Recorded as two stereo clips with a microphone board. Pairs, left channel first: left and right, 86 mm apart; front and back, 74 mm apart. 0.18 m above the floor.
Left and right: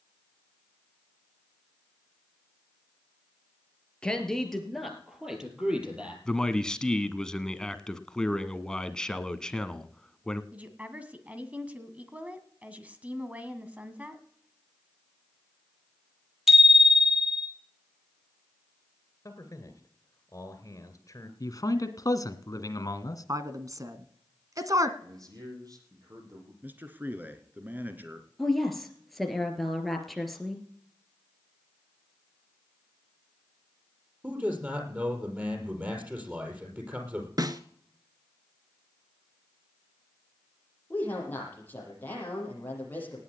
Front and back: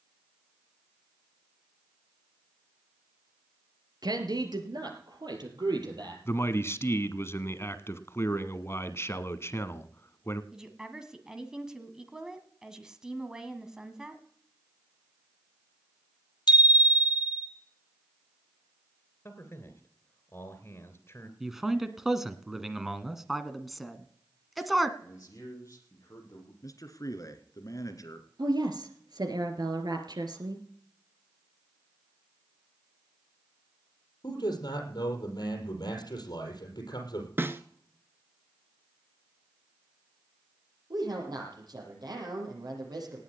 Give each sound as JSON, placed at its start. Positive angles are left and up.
{"t": 4.0, "sound": "a man speaking", "azimuth_deg": 170, "distance_m": 3.5}
{"t": 6.2, "sound": "a man speaking", "azimuth_deg": 15, "distance_m": 1.2}
{"t": 10.5, "sound": "a woman speaking", "azimuth_deg": -120, "distance_m": 1.6}
{"t": 16.5, "sound": "a bicycle bell", "azimuth_deg": -5, "distance_m": 3.0}
{"t": 19.2, "sound": "a man speaking", "azimuth_deg": 45, "distance_m": 2.5}
{"t": 21.4, "sound": "a man speaking", "azimuth_deg": 95, "distance_m": 1.6}
{"t": 23.3, "sound": "a woman speaking", "azimuth_deg": -90, "distance_m": 1.4}
{"t": 25.0, "sound": "a man speaking", "azimuth_deg": -45, "distance_m": 6.0}
{"t": 26.6, "sound": "a man speaking", "azimuth_deg": -25, "distance_m": 2.5}
{"t": 28.4, "sound": "a woman speaking", "azimuth_deg": 180, "distance_m": 3.0}
{"t": 34.2, "sound": "a man speaking", "azimuth_deg": -20, "distance_m": 5.0}
{"t": 37.4, "sound": "a snare drum", "azimuth_deg": -125, "distance_m": 1.1}
{"t": 40.9, "sound": "a woman speaking", "azimuth_deg": 160, "distance_m": 7.0}